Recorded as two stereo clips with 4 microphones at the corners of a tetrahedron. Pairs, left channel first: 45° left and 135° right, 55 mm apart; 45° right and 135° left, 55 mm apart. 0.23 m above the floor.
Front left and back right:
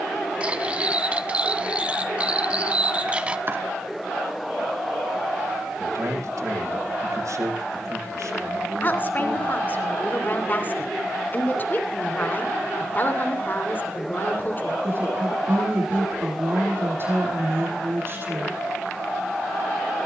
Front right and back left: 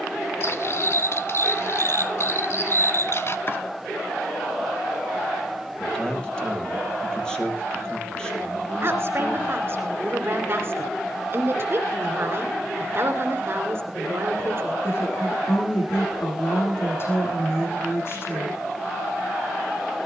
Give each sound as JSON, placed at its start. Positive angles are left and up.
{"t": 0.4, "sound": "cutlery clinking", "azimuth_deg": -70, "distance_m": 1.2}
{"t": 3.5, "sound": "chopping", "azimuth_deg": -90, "distance_m": 3.0}
{"t": 5.8, "sound": "a man speaking", "azimuth_deg": -120, "distance_m": 5.5}
{"t": 8.8, "sound": "a woman speaking", "azimuth_deg": 95, "distance_m": 2.5}
{"t": 14.8, "sound": "a woman speaking", "azimuth_deg": -90, "distance_m": 9.5}